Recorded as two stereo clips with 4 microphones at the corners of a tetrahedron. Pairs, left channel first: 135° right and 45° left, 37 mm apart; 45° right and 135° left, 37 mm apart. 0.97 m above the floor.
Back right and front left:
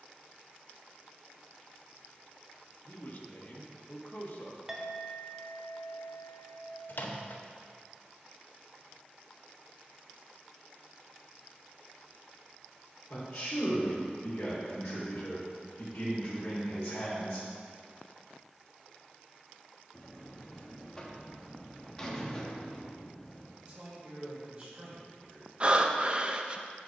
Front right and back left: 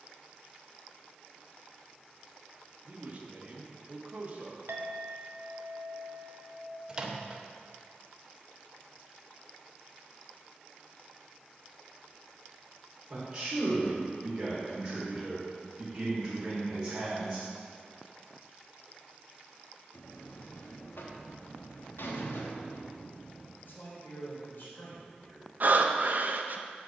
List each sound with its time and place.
2.9 s a man speaking: 170° right, 1.3 m
4.7 s a clink: 125° left, 1.1 m
6.9 s a microwave: 155° right, 0.7 m
13.1 s a man speaking: 150° right, 3 m
19.9 s a buzzer: 60° right, 1.0 m
23.6 s a man speaking: 15° right, 3.5 m
25.6 s breathing: 105° left, 0.5 m